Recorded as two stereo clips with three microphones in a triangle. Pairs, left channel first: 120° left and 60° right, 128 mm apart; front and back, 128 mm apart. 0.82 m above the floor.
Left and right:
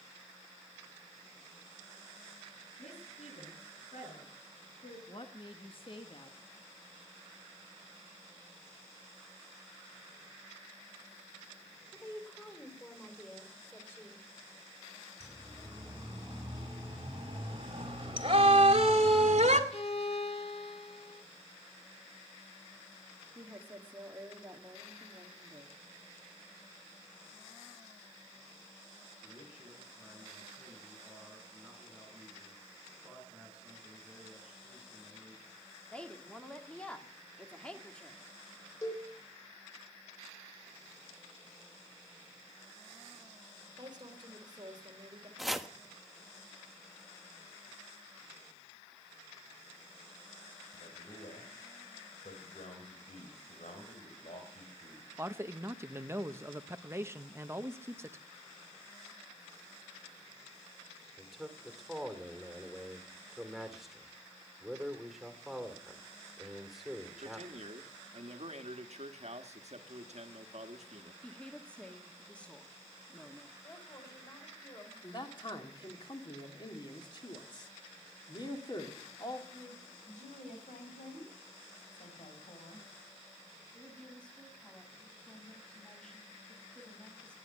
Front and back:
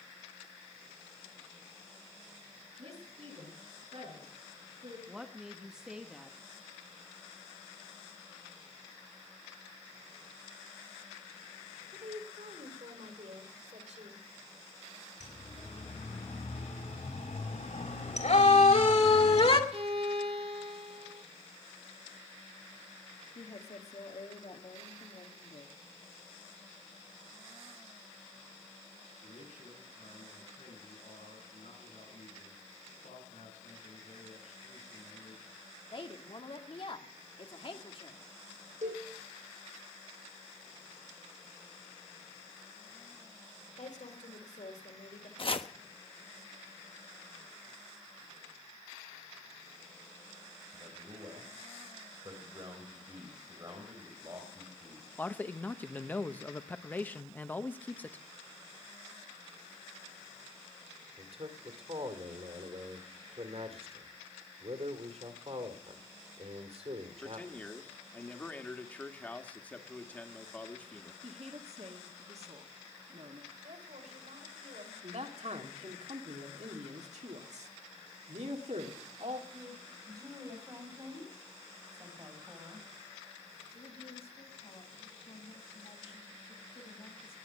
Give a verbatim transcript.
Miss Stevens, present. What made you say that? What are you crying for, my dear? Said she. He had said so early that morning from London Day. Horatio and Kennedy are not without reason. Thought to have something very exclusive in it. They didn't want to let me up. It's a handkerchief. Let's go to the source when we get back. Arthur Ignatyevna knows of a preparation and always keeps it. They took the tall young man away to a magistrate, whither we shall follow him in ensuing For chapter. ten years, I never entered a church house except to attend my father's funeral. He hated saying the soul. No, no. From that time came a company of Indians to us. Near thirty, all through Julia Franklin, sometime Cora.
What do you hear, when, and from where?
2.8 s a woman speaking: 140° left, 9 m
5.1 s a woman speaking: 95° left, 1.4 m
11.9 s a woman speaking: 170° right, 4 m
15.2 s a siren: 5° right, 7 m; by 19.6 s 40° right, 1.9 m
19.7 s a violin: 150° left, 0.7 m
23.4 s a woman speaking: 10° left, 2 m
29.2 s a man speaking: 20° left, 9 m
35.9 s a woman speaking: 40° left, 2 m
38.8 s a cowbell: 175° right, 5.5 m
43.8 s a woman speaking: 10° right, 3.5 m
45.4 s chopping: 30° left, 1.1 m
50.7 s a man speaking: 120° left, 3.5 m
55.2 s a man speaking: 50° right, 0.9 m
61.2 s a man speaking: 150° right, 2 m
67.2 s a man speaking: 75° right, 1.4 m
71.2 s a woman speaking: 160° right, 1.7 m
73.6 s a woman speaking: 175° right, 4.5 m
75.0 s a man speaking: 170° left, 2.5 m
79.5 s a woman speaking: 120° left, 5.5 m
83.7 s a woman speaking: 40° left, 4.5 m